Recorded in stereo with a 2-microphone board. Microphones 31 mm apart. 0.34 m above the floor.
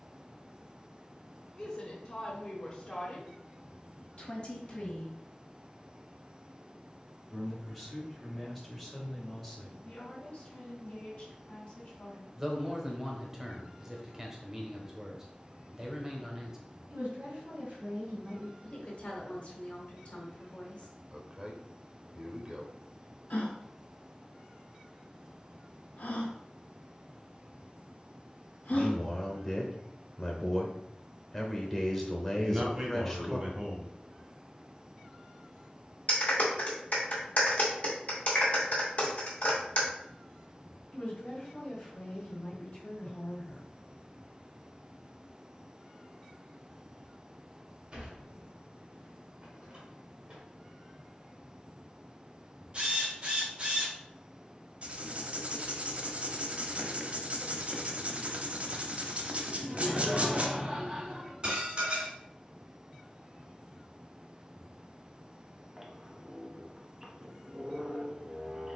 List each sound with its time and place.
1.6 s a woman speaking: 30° left (ahead or behind), 1.0 m
4.2 s a woman speaking: 35° left (ahead or behind), 1.9 m
7.3 s a man speaking: 5° left (ahead or behind), 1.4 m
9.8 s a woman speaking: 50° left (ahead or behind), 2.5 m
12.4 s a man speaking: 15° right (ahead or behind), 1.0 m
16.9 s a woman speaking: 55° right (ahead or behind), 2 m
18.6 s a woman speaking: 45° left (ahead or behind), 1.8 m
21.1 s a man speaking: 25° right (ahead or behind), 0.9 m
23.3 s a gasp: 75° left (ahead or behind), 1.2 m
28.7 s a man speaking: 5° left (ahead or behind), 0.8 m
32.4 s a man speaking: 30° right (ahead or behind), 1.1 m
36.1 s a clap: 50° left (ahead or behind), 1.7 m
40.9 s a woman speaking: 55° left (ahead or behind), 2.5 m
47.9 s a sliding door: 30° right (ahead or behind), 1.7 m
52.7 s a drill: 30° right (ahead or behind), 1.9 m
54.8 s writing: 40° right (ahead or behind), 0.8 m
59.5 s laughter: 20° right (ahead or behind), 1.1 m
61.4 s dishes clattering: 30° right (ahead or behind), 2.5 m
65.8 s a squeak: 15° right (ahead or behind), 0.8 m